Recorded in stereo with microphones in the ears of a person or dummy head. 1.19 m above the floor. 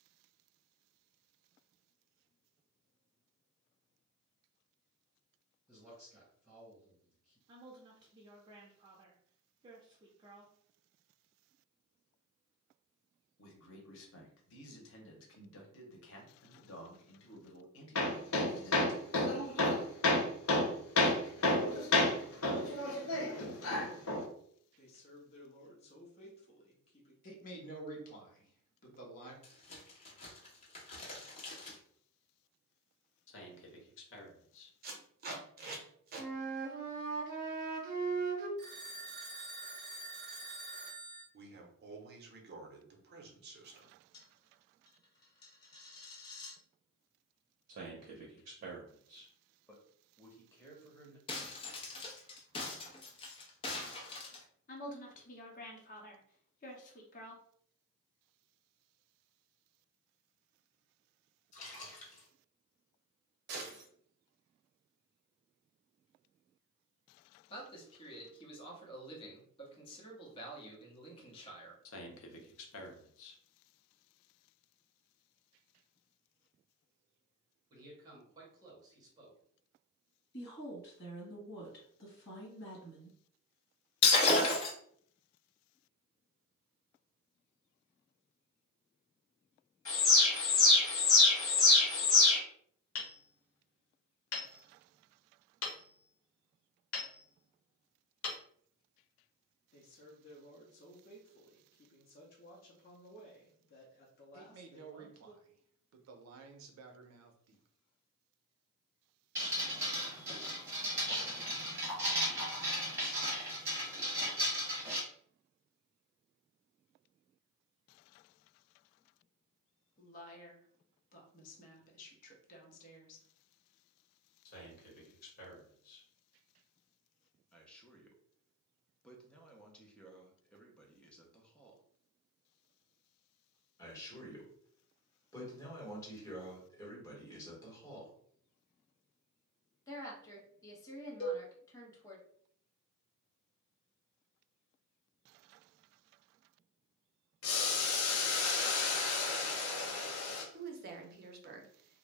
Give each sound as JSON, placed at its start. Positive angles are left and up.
{"t": 5.7, "sound": "a man speaking", "side_deg": 0, "distance_m": 1.5}
{"t": 7.5, "sound": "a woman speaking", "side_deg": -25, "distance_m": 0.5}
{"t": 13.4, "sound": "a man speaking", "side_deg": 75, "distance_m": 0.8}
{"t": 17.9, "sound": "hammering", "side_deg": 70, "distance_m": 0.6}
{"t": 24.8, "sound": "a man speaking", "side_deg": 35, "distance_m": 0.6}
{"t": 27.2, "sound": "a man speaking", "side_deg": 45, "distance_m": 0.9}
{"t": 29.4, "sound": "a crack", "side_deg": 40, "distance_m": 1.1}
{"t": 33.3, "sound": "a man speaking", "side_deg": 65, "distance_m": 0.9}
{"t": 34.8, "sound": "tape being pulled", "side_deg": -50, "distance_m": 0.8}
{"t": 36.2, "sound": "a flute", "side_deg": -50, "distance_m": 0.8}
{"t": 38.6, "sound": "a phone ringing", "side_deg": -55, "distance_m": 0.5}
{"t": 41.3, "sound": "a man speaking", "side_deg": -55, "distance_m": 0.7}
{"t": 44.1, "sound": "a dropped coin", "side_deg": 25, "distance_m": 0.9}
{"t": 47.7, "sound": "a man speaking", "side_deg": -50, "distance_m": 0.5}
{"t": 49.7, "sound": "a man speaking", "side_deg": 10, "distance_m": 0.6}
{"t": 51.3, "sound": "breaking glass", "side_deg": 30, "distance_m": 0.7}
{"t": 54.7, "sound": "a woman speaking", "side_deg": 40, "distance_m": 0.6}
{"t": 61.5, "sound": "a splash", "side_deg": 40, "distance_m": 1.4}
{"t": 63.5, "sound": "a gunshot", "side_deg": -60, "distance_m": 0.7}
{"t": 67.5, "sound": "a man speaking", "side_deg": 30, "distance_m": 1.1}
{"t": 71.8, "sound": "a man speaking", "side_deg": 80, "distance_m": 0.7}
{"t": 77.7, "sound": "a man speaking", "side_deg": -20, "distance_m": 0.9}
{"t": 80.3, "sound": "a woman speaking", "side_deg": 60, "distance_m": 1.6}
{"t": 84.0, "sound": "breaking glass", "side_deg": 30, "distance_m": 1.0}
{"t": 89.8, "sound": "an alarm", "side_deg": 20, "distance_m": 1.4}
{"t": 93.0, "sound": "hammering", "side_deg": 75, "distance_m": 0.8}
{"t": 99.7, "sound": "a man speaking", "side_deg": 45, "distance_m": 0.5}
{"t": 104.3, "sound": "a man speaking", "side_deg": -85, "distance_m": 0.6}
{"t": 109.3, "sound": "dripping", "side_deg": -15, "distance_m": 1.0}
{"t": 120.0, "sound": "a woman speaking", "side_deg": 45, "distance_m": 0.9}
{"t": 124.5, "sound": "a man speaking", "side_deg": 50, "distance_m": 1.4}
{"t": 127.5, "sound": "a man speaking", "side_deg": 5, "distance_m": 0.6}
{"t": 133.8, "sound": "a man speaking", "side_deg": 15, "distance_m": 1.2}
{"t": 139.9, "sound": "a woman speaking", "side_deg": 15, "distance_m": 0.9}
{"t": 141.2, "sound": "a cowbell", "side_deg": 55, "distance_m": 1.1}
{"t": 147.4, "sound": "boiling", "side_deg": 85, "distance_m": 0.8}
{"t": 150.5, "sound": "a woman speaking", "side_deg": -50, "distance_m": 0.6}